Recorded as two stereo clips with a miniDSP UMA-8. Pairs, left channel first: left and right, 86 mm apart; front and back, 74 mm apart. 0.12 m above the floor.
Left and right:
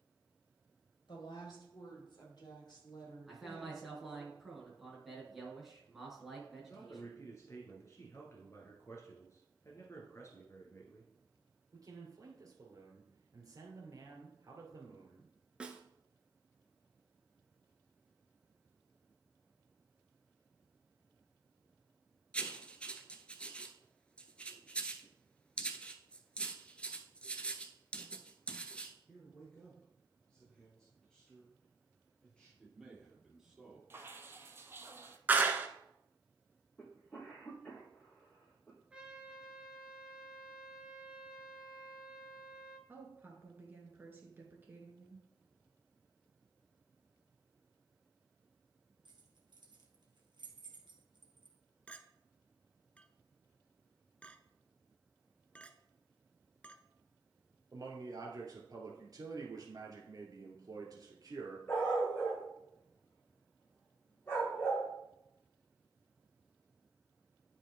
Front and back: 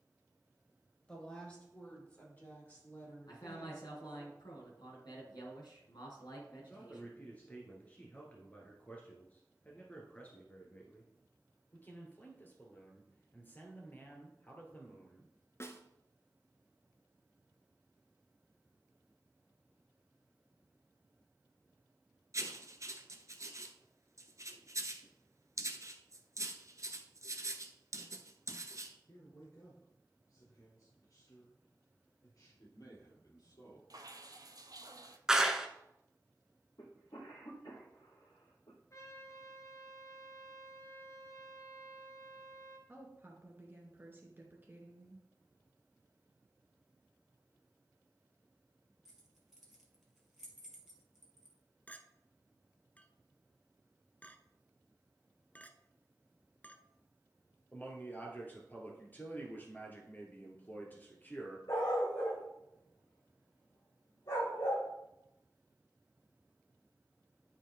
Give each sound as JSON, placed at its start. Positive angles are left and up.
{"t": 1.1, "sound": "a woman speaking", "azimuth_deg": 75, "distance_m": 3.5}
{"t": 3.3, "sound": "a man speaking", "azimuth_deg": 0, "distance_m": 4.0}
{"t": 6.6, "sound": "a man speaking", "azimuth_deg": 60, "distance_m": 1.6}
{"t": 11.7, "sound": "a man speaking", "azimuth_deg": -60, "distance_m": 2.5}
{"t": 15.6, "sound": "a snare drum", "azimuth_deg": -20, "distance_m": 1.0}
{"t": 22.3, "sound": "writing", "azimuth_deg": 165, "distance_m": 0.8}
{"t": 29.1, "sound": "a man speaking", "azimuth_deg": 15, "distance_m": 1.9}
{"t": 32.6, "sound": "a man speaking", "azimuth_deg": -5, "distance_m": 3.0}
{"t": 33.9, "sound": "dripping", "azimuth_deg": -150, "distance_m": 0.7}
{"t": 35.3, "sound": "a clap", "azimuth_deg": -110, "distance_m": 0.9}
{"t": 36.8, "sound": "a cough", "azimuth_deg": 20, "distance_m": 3.5}
{"t": 38.9, "sound": "a trumpet", "azimuth_deg": -15, "distance_m": 1.3}
{"t": 42.9, "sound": "a woman speaking", "azimuth_deg": -140, "distance_m": 2.0}
{"t": 49.0, "sound": "keys jangling", "azimuth_deg": -95, "distance_m": 1.8}
{"t": 51.9, "sound": "a clink", "azimuth_deg": 35, "distance_m": 0.7}
{"t": 57.7, "sound": "a man speaking", "azimuth_deg": -60, "distance_m": 2.5}
{"t": 61.7, "sound": "a dog barking", "azimuth_deg": 25, "distance_m": 3.5}